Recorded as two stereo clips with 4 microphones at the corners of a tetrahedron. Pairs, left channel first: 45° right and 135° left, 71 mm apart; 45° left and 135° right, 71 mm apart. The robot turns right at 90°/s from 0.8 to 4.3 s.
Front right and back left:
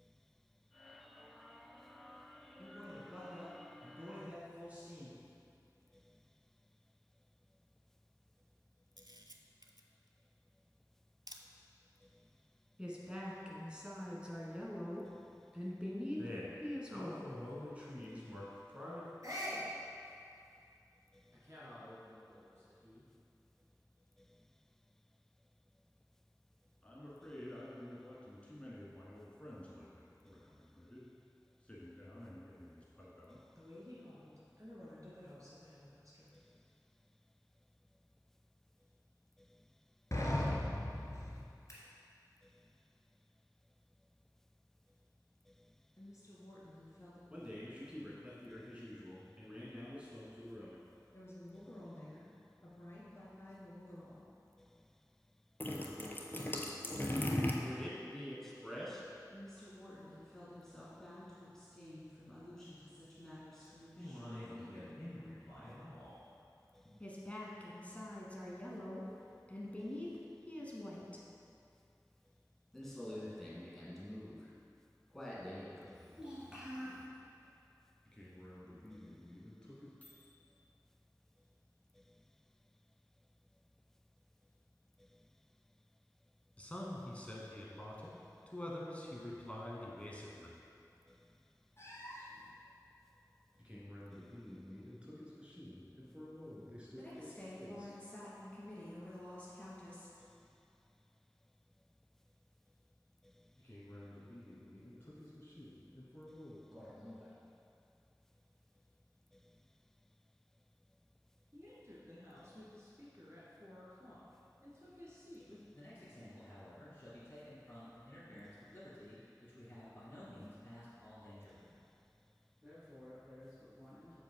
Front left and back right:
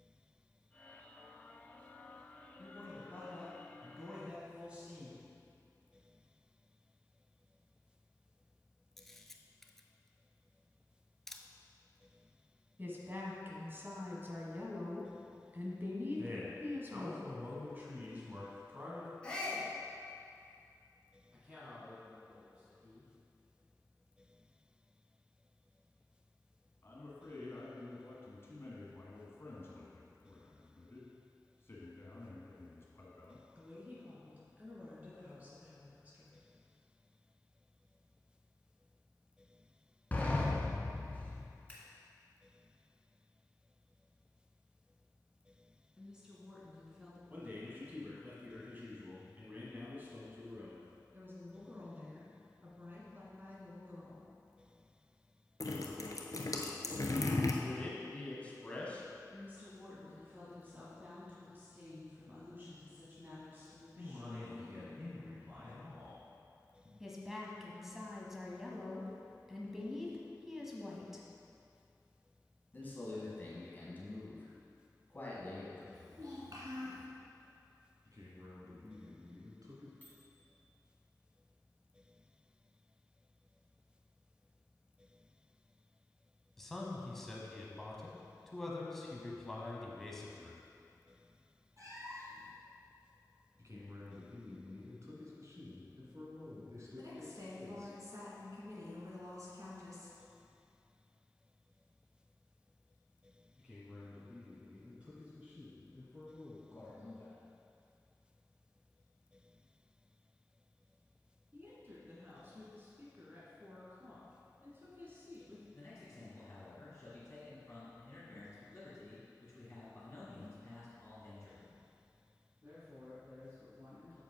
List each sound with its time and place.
2.6 s a man speaking: 20° left, 1.3 m; by 5.2 s 175° left, 1.3 m
9.0 s a camera shutter: 130° left, 0.5 m
12.8 s a woman speaking: 160° right, 1.2 m
16.2 s a man speaking: 175° right, 1.7 m
19.2 s a shout: 120° left, 2 m
21.3 s a man speaking: 165° left, 2 m
26.8 s a man speaking: 15° left, 1.6 m
33.5 s a woman speaking: 160° left, 2.5 m
40.1 s a sliding door: 20° right, 1.0 m
41.7 s scissors: 20° right, 2 m
46.0 s a woman speaking: 55° right, 2 m
47.3 s a man speaking: 170° right, 1.4 m
51.1 s a woman speaking: 85° right, 1.7 m
55.6 s dripping: 15° left, 0.8 m
57.6 s a man speaking: 30° left, 1.2 m
59.3 s a woman speaking: 120° right, 1.7 m
64.0 s a man speaking: 95° right, 2.0 m
67.0 s a woman speaking: 60° right, 1.0 m
72.7 s a man speaking: 35° left, 1.7 m
75.9 s a child speaking: 145° right, 1.7 m
78.0 s a man speaking: 120° right, 1.9 m
80.0 s a microwave: 5° left, 1.2 m
86.6 s a man speaking: 30° right, 1.0 m
91.8 s a cat meowing: 95° right, 1.4 m
93.6 s a man speaking: 155° right, 1.7 m
97.0 s a woman speaking: 115° right, 2.5 m
103.6 s a man speaking: 75° right, 1.6 m
106.7 s a man speaking: 60° left, 1.9 m
111.5 s a woman speaking: 175° left, 1.6 m
115.7 s a man speaking: 5° right, 2 m
122.6 s a man speaking: 165° right, 2.5 m